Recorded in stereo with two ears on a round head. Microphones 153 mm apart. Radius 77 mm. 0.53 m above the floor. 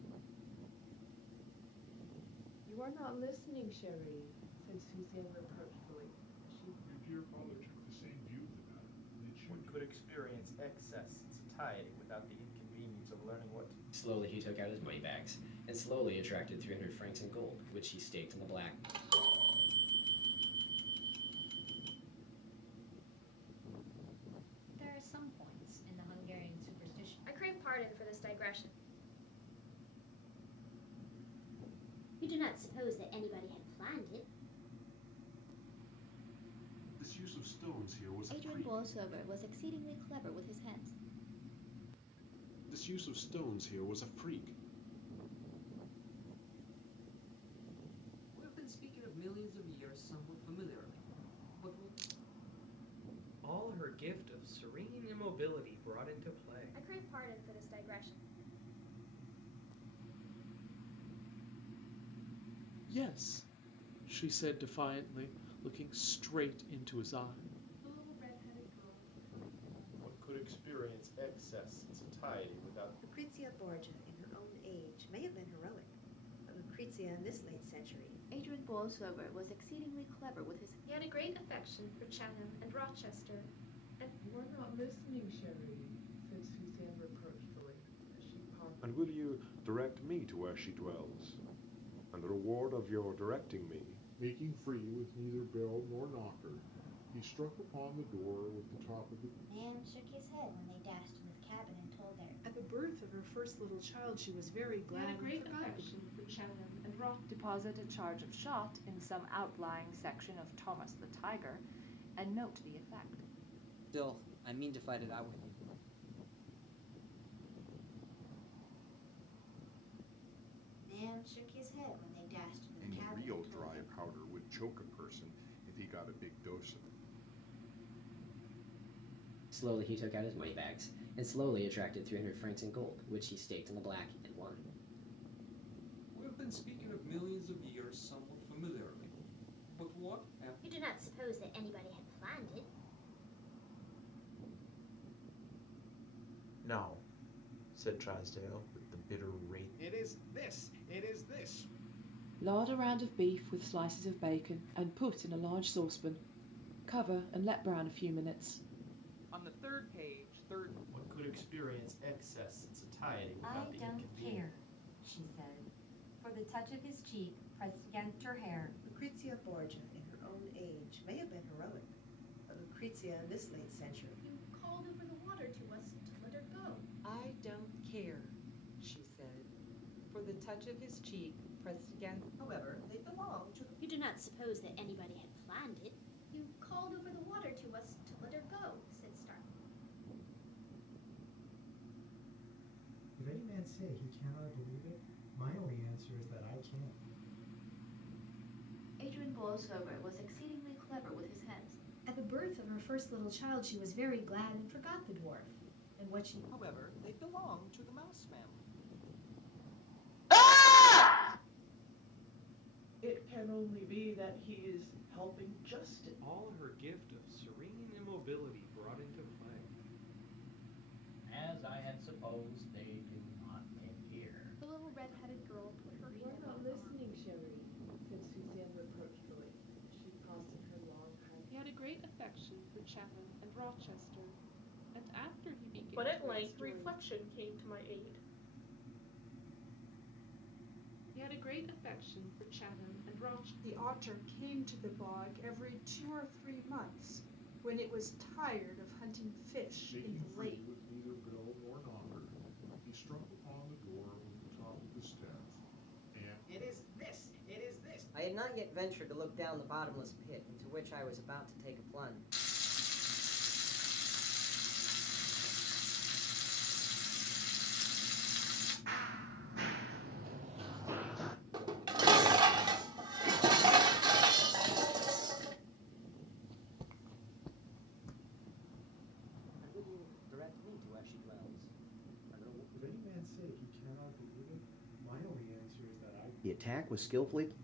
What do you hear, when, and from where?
2.7 s a woman speaking: centre (ahead or behind), 1.2 m; by 6.8 s 70° left (ahead or behind), 4.5 m
6.8 s a man speaking: 60° left (ahead or behind), 2.5 m
9.5 s a man speaking: 10° left (ahead or behind), 2.5 m
13.9 s a man speaking: 45° left (ahead or behind), 2.5 m
18.8 s a chime: 25° right (ahead or behind), 0.6 m
24.7 s a woman speaking: 50° right (ahead or behind), 2.5 m
27.3 s a woman speaking: 70° left (ahead or behind), 1.8 m
32.2 s a woman speaking: 25° left (ahead or behind), 1.1 m
37.0 s a man speaking: 15° left (ahead or behind), 4 m
38.3 s a woman speaking: 30° right (ahead or behind), 0.9 m
42.7 s a man speaking: 35° left (ahead or behind), 0.9 m
48.3 s a man speaking: 35° left (ahead or behind), 3.5 m
52.0 s a crack: 60° right (ahead or behind), 0.6 m
53.4 s a man speaking: 50° right (ahead or behind), 1.7 m
56.7 s a woman speaking: 20° right (ahead or behind), 2.0 m
62.9 s a woman speaking: 35° left (ahead or behind), 0.9 m
67.8 s a woman speaking: 70° left (ahead or behind), 4.5 m
70.0 s a man speaking: 30° left (ahead or behind), 2.5 m
73.0 s a woman speaking: 45° left (ahead or behind), 1.7 m
78.3 s a woman speaking: 10° left (ahead or behind), 1.2 m
80.9 s a woman speaking: 65° left (ahead or behind), 2 m
84.2 s a woman speaking: 70° left (ahead or behind), 2 m
88.8 s a man speaking: 5° right (ahead or behind), 0.9 m
94.2 s a man speaking: 25° right (ahead or behind), 1.1 m
99.4 s a woman speaking: 30° right (ahead or behind), 3 m
102.4 s a woman speaking: 45° right (ahead or behind), 1.3 m
104.9 s a woman speaking: 45° left (ahead or behind), 4 m
107.3 s a woman speaking: 15° right (ahead or behind), 1.0 m
113.9 s a man speaking: 30° right (ahead or behind), 0.7 m
120.8 s a woman speaking: 65° left (ahead or behind), 4.5 m
122.8 s a man speaking: 20° right (ahead or behind), 0.8 m
129.5 s a man speaking: 25° right (ahead or behind), 1.0 m
136.1 s a man speaking: 40° left (ahead or behind), 3.5 m
140.6 s a woman speaking: 5° right (ahead or behind), 2 m
146.6 s a man speaking: 20° left (ahead or behind), 1.4 m
149.8 s a man speaking: 40° left (ahead or behind), 0.9 m
152.4 s a woman speaking: 30° right (ahead or behind), 0.7 m
159.3 s a woman speaking: 15° right (ahead or behind), 0.8 m
160.9 s a man speaking: 50° right (ahead or behind), 3.5 m
163.4 s a woman speaking: 10° left (ahead or behind), 4 m
168.8 s a woman speaking: 45° left (ahead or behind), 3 m
174.2 s a woman speaking: 65° right (ahead or behind), 2.0 m
177.0 s a woman speaking: 5° left (ahead or behind), 2 m
182.4 s a man speaking: 25° left (ahead or behind), 2.5 m
183.8 s a woman speaking: 35° left (ahead or behind), 1.2 m
186.3 s a woman speaking: 60° left (ahead or behind), 3 m
193.2 s a man speaking: 65° left (ahead or behind), 5 m
199.0 s a woman speaking: 5° left (ahead or behind), 4 m
202.1 s a woman speaking: 50° right (ahead or behind), 2.5 m
206.5 s a man speaking: 30° left (ahead or behind), 1.0 m
210.3 s a scream: 20° left (ahead or behind), 0.8 m
213.0 s a woman speaking: 15° right (ahead or behind), 2 m
216.2 s a man speaking: 45° right (ahead or behind), 1.4 m
221.3 s a man speaking: 25° left (ahead or behind), 4 m
224.6 s a woman speaking: 5° right (ahead or behind), 1.3 m
226.1 s a woman speaking: 50° right (ahead or behind), 1.6 m
231.5 s a woman speaking: 35° right (ahead or behind), 1.1 m
236.0 s a woman speaking: 15° left (ahead or behind), 1.7 m
241.2 s a woman speaking: 45° left (ahead or behind), 1.9 m
243.6 s a woman speaking: 20° right (ahead or behind), 1.9 m
249.9 s a man speaking: 20° left (ahead or behind), 4 m
256.5 s a man speaking: centre (ahead or behind), 4 m
258.1 s a man speaking: 20° right (ahead or behind), 1.7 m
262.3 s frying: 65° left (ahead or behind), 2 m
268.9 s running footsteps: 65° right (ahead or behind), 2.0 m; by 271.4 s 5° left (ahead or behind), 1.1 m
271.5 s dishes clattering: 25° right (ahead or behind), 0.6 m
276.5 s footsteps: 35° right (ahead or behind), 0.7 m; by 279.5 s 25° left (ahead or behind), 2.5 m
279.6 s a man speaking: 25° right (ahead or behind), 1.4 m
282.7 s a man speaking: 50° right (ahead or behind), 2.5 m
286.4 s a man speaking: 10° right (ahead or behind), 0.7 m